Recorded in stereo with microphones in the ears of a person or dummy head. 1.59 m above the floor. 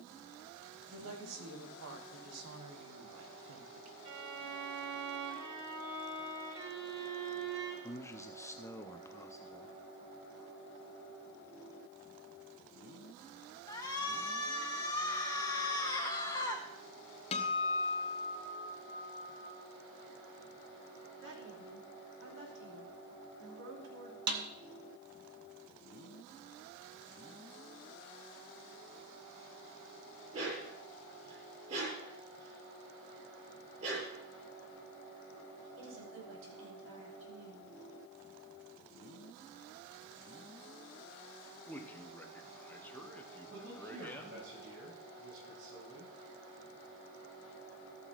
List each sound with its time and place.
0.9 s a woman speaking: 85° right, 3 m; by 4.0 s 75° right (ahead or behind), 1.2 m
4.0 s a violin: 70° right (ahead or behind), 4.5 m
7.8 s a man speaking: 15° left (ahead or behind), 0.6 m
13.7 s a shout: 20° left (ahead or behind), 2 m
17.3 s a guitar: 35° left (ahead or behind), 1.0 m
21.2 s a woman speaking: 75° right (ahead or behind), 3 m
24.3 s a snare drum: 55° right (ahead or behind), 0.9 m
30.3 s a dog barking: 40° right (ahead or behind), 8 m
35.8 s a woman speaking: 80° right, 5.5 m
41.7 s a man speaking: 10° left (ahead or behind), 1.2 m
43.5 s a man speaking: 55° right (ahead or behind), 8 m